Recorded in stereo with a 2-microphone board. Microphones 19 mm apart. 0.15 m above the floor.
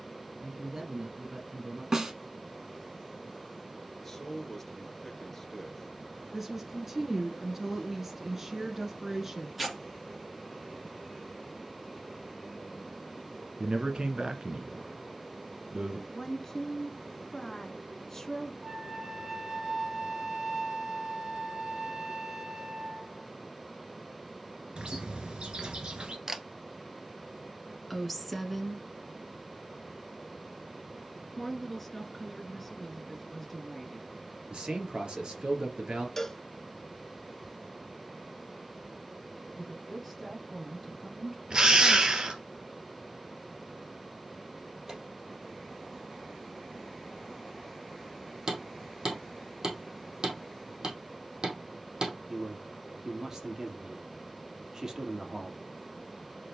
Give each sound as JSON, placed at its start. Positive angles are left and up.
{"t": 0.4, "sound": "a man speaking", "side_deg": -30, "distance_m": 1.5}
{"t": 1.9, "sound": "a snare drum", "side_deg": -25, "distance_m": 1.2}
{"t": 4.0, "sound": "a man speaking", "side_deg": 15, "distance_m": 2.0}
{"t": 6.3, "sound": "a woman speaking", "side_deg": -15, "distance_m": 1.4}
{"t": 9.6, "sound": "tearing paper", "side_deg": -5, "distance_m": 2.5}
{"t": 13.6, "sound": "a man speaking", "side_deg": -40, "distance_m": 1.5}
{"t": 16.1, "sound": "a woman speaking", "side_deg": 25, "distance_m": 1.7}
{"t": 18.6, "sound": "a flute", "side_deg": -25, "distance_m": 3.5}
{"t": 24.8, "sound": "a bird", "side_deg": -55, "distance_m": 2.0}
{"t": 26.3, "sound": "a camera shutter", "side_deg": -25, "distance_m": 0.8}
{"t": 27.9, "sound": "a woman speaking", "side_deg": 10, "distance_m": 1.4}
{"t": 31.4, "sound": "a woman speaking", "side_deg": 10, "distance_m": 2.5}
{"t": 34.5, "sound": "a man speaking", "side_deg": -45, "distance_m": 3.0}
{"t": 36.2, "sound": "a cowbell", "side_deg": 15, "distance_m": 0.6}
{"t": 39.6, "sound": "a woman speaking", "side_deg": 5, "distance_m": 3.0}
{"t": 41.5, "sound": "a drill", "side_deg": -35, "distance_m": 2.0}
{"t": 44.9, "sound": "a microwave", "side_deg": -20, "distance_m": 3.5}
{"t": 48.5, "sound": "hammering", "side_deg": -35, "distance_m": 3.0}
{"t": 52.3, "sound": "a man speaking", "side_deg": -25, "distance_m": 3.5}